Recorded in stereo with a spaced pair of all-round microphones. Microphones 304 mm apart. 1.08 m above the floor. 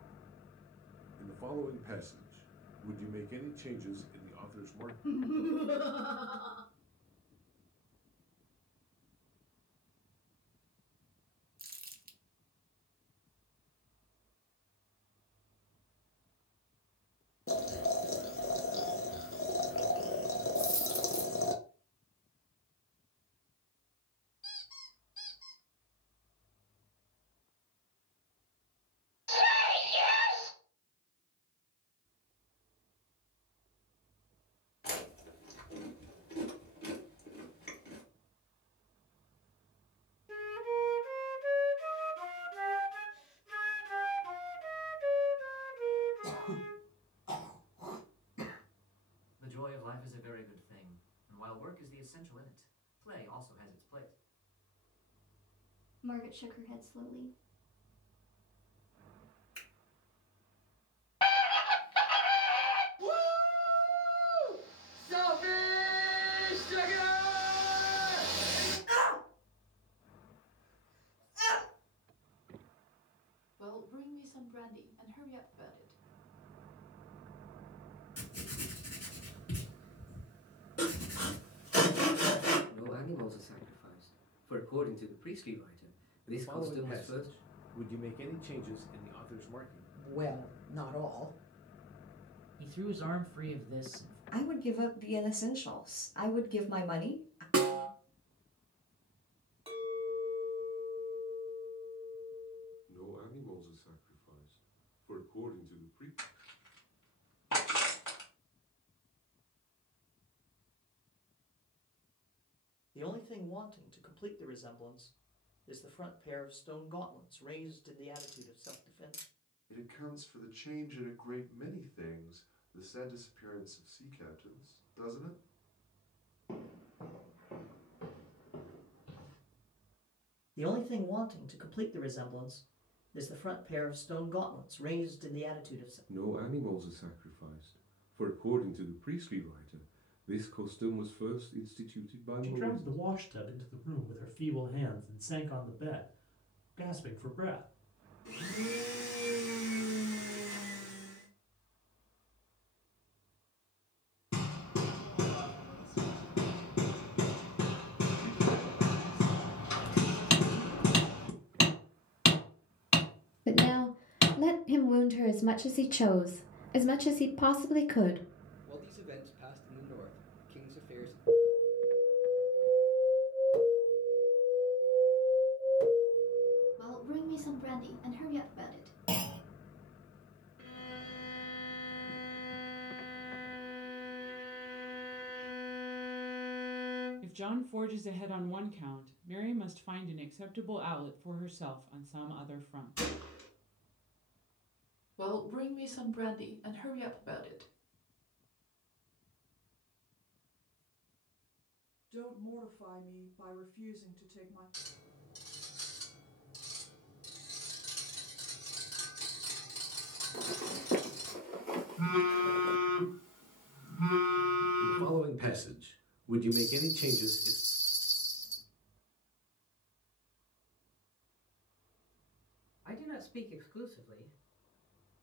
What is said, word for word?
In the following passage, would you make any changes in the author's mark? The joy of life is a very good thing, and while work is the essential in it, play also has its place. Margaret shook her head slowly. Woo! Selfish sugar! Ah! Ah! Well, bring me some brandy and hurry up about it. No animals are sacrificed, for according to the priestly writer, this custom was first... Would you make any changes in the author's marking? Well, not all. He threw his arm free of this. I would give up the essentials. I would give my money. No animals are sacrificed, for according to the priest... The only thing wanting to complete the resemblance is the front pair of stone gauntlets raised in the attitude of self-defense. It accounts for the change in a great many things, the sad disappearance of sea captains, doesn't it? The only thing wanting to complete the resemblance is the front pair of stone gauntlets raised in the attitude of self... No animals are sacrificed, for according to the priestly writer, this custom was first instituted by... She dragged the wash tub into the room with her feeble hands and sank on the bed, gasping for breath. But now, let him wound her as much as he chose, as much as he possibly could. While these events passed in the north, King's affairs... Well, bring me some brandy and hurry up about it. If John forges ahead on one count, Mary must find an acceptable outlet for herself on some other front. Well, bring me some brandy and hurry up about it. Don't mortify me by refusing to take my... In the following passage, would you make any changes in... I do not speak exclusively.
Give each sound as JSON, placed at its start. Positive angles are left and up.
{"t": 1.2, "sound": "a man speaking", "side_deg": -10, "distance_m": 0.6}
{"t": 5.0, "sound": "laughter", "side_deg": 50, "distance_m": 0.8}
{"t": 11.6, "sound": "crumpling", "side_deg": -30, "distance_m": 0.6}
{"t": 17.5, "sound": "boiling", "side_deg": 45, "distance_m": 0.5}
{"t": 20.6, "sound": "a dropped coin", "side_deg": 60, "distance_m": 1.0}
{"t": 24.4, "sound": "a squeak", "side_deg": 70, "distance_m": 1.4}
{"t": 29.3, "sound": "a scream", "side_deg": 35, "distance_m": 1.8}
{"t": 34.8, "sound": "chewing", "side_deg": 35, "distance_m": 1.5}
{"t": 40.3, "sound": "a flute", "side_deg": 0, "distance_m": 0.6}
{"t": 46.2, "sound": "throat clearing", "side_deg": 65, "distance_m": 1.4}
{"t": 49.4, "sound": "a man speaking", "side_deg": 75, "distance_m": 1.6}
{"t": 56.0, "sound": "a woman speaking", "side_deg": 60, "distance_m": 1.3}
{"t": 59.5, "sound": "a finger snap", "side_deg": 55, "distance_m": 1.6}
{"t": 61.2, "sound": "a scream", "side_deg": 15, "distance_m": 1.3}
{"t": 63.0, "sound": "a shout", "side_deg": -40, "distance_m": 1.1}
{"t": 68.9, "sound": "a shout", "side_deg": 40, "distance_m": 1.8}
{"t": 73.6, "sound": "a woman speaking", "side_deg": 65, "distance_m": 1.6}
{"t": 78.2, "sound": "writing", "side_deg": 50, "distance_m": 1.4}
{"t": 80.8, "sound": "sawing", "side_deg": 50, "distance_m": 1.6}
{"t": 82.7, "sound": "a man speaking", "side_deg": 60, "distance_m": 1.1}
{"t": 86.3, "sound": "a man speaking", "side_deg": 5, "distance_m": 0.6}
{"t": 90.0, "sound": "a woman speaking", "side_deg": 10, "distance_m": 1.1}
{"t": 92.6, "sound": "a man speaking", "side_deg": -60, "distance_m": 1.1}
{"t": 94.3, "sound": "a woman speaking", "side_deg": 30, "distance_m": 1.4}
{"t": 97.5, "sound": "a snare drum", "side_deg": -50, "distance_m": 0.7}
{"t": 99.7, "sound": "a clink", "side_deg": -15, "distance_m": 1.2}
{"t": 102.9, "sound": "a man speaking", "side_deg": 65, "distance_m": 1.4}
{"t": 106.2, "sound": "crushing", "side_deg": 80, "distance_m": 1.4}
{"t": 113.0, "sound": "a man speaking", "side_deg": 15, "distance_m": 0.9}
{"t": 118.2, "sound": "cutlery clinking", "side_deg": 60, "distance_m": 0.7}
{"t": 119.7, "sound": "a man speaking", "side_deg": 60, "distance_m": 1.3}
{"t": 126.5, "sound": "footsteps", "side_deg": 10, "distance_m": 1.4}
{"t": 130.6, "sound": "a man speaking", "side_deg": 40, "distance_m": 1.9}
{"t": 136.1, "sound": "a man speaking", "side_deg": -40, "distance_m": 0.5}
{"t": 142.4, "sound": "a man speaking", "side_deg": 40, "distance_m": 1.8}
{"t": 148.2, "sound": "a blender", "side_deg": 80, "distance_m": 1.7}
{"t": 154.3, "sound": "hammering", "side_deg": 65, "distance_m": 0.6}
{"t": 160.3, "sound": "hammering", "side_deg": 65, "distance_m": 1.6}
{"t": 163.5, "sound": "a woman speaking", "side_deg": 25, "distance_m": 0.6}
{"t": 168.7, "sound": "a man speaking", "side_deg": -25, "distance_m": 0.7}
{"t": 171.3, "sound": "an alarm", "side_deg": 45, "distance_m": 1.9}
{"t": 176.8, "sound": "a woman speaking", "side_deg": 65, "distance_m": 1.4}
{"t": 179.1, "sound": "a clunk", "side_deg": -15, "distance_m": 0.6}
{"t": 180.6, "sound": "a violin", "side_deg": 55, "distance_m": 1.4}
{"t": 187.2, "sound": "a woman speaking", "side_deg": -25, "distance_m": 0.5}
{"t": 193.0, "sound": "a gunshot", "side_deg": 65, "distance_m": 1.9}
{"t": 195.2, "sound": "a woman speaking", "side_deg": 45, "distance_m": 1.7}
{"t": 202.1, "sound": "a woman speaking", "side_deg": 45, "distance_m": 0.9}
{"t": 204.7, "sound": "a clink", "side_deg": 50, "distance_m": 1.4}
{"t": 210.3, "sound": "footsteps", "side_deg": 35, "distance_m": 1.3}
{"t": 212.0, "sound": "a phone buzzing", "side_deg": 80, "distance_m": 1.2}
{"t": 214.8, "sound": "a man speaking", "side_deg": -65, "distance_m": 0.8}
{"t": 216.5, "sound": "a bell", "side_deg": 35, "distance_m": 0.8}
{"t": 222.8, "sound": "a man speaking", "side_deg": 70, "distance_m": 2.0}